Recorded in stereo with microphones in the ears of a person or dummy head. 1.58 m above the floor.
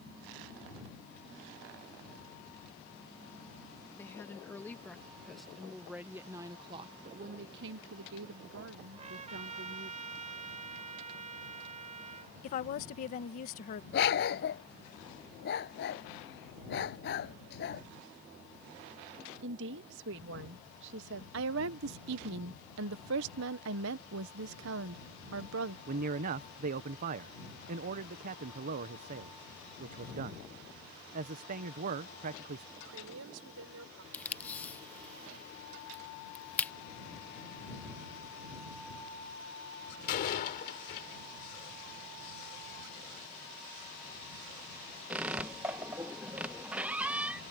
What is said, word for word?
They had an early breakfast and were ready at nine o'clock, but when they came to the gate of the garden, they found her mute. If I was to be of any use to her... Indeed, sweet one, she said. I arrived this evening, and the first man I met was this Callan, our brother. When near enough, they opened fire, and ordered the captain to lower his sails, which was done. As the Spaniards were, practically...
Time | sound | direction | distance
4.0 | a woman speaking | 10° left (ahead or behind) | ?
8.9 | a trumpet | 35° right (ahead or behind) | ?
12.4 | a woman speaking | 45° left (ahead or behind) | ?
13.9 | a dog barking | 60° left (ahead or behind) | ?
19.4 | a woman speaking | 70° right (ahead or behind) | ?
21.3 | a woman speaking | 75° right (ahead or behind) | ?
25.9 | a man speaking | 50° right (ahead or behind) | ?
32.8 | a woman speaking | 85° right | ?
34.1 | tape being pulled | 5° left (ahead or behind) | ?
40.0 | a door slam | 55° left (ahead or behind) | ?
45.1 | a squeak | 5° right (ahead or behind) | ?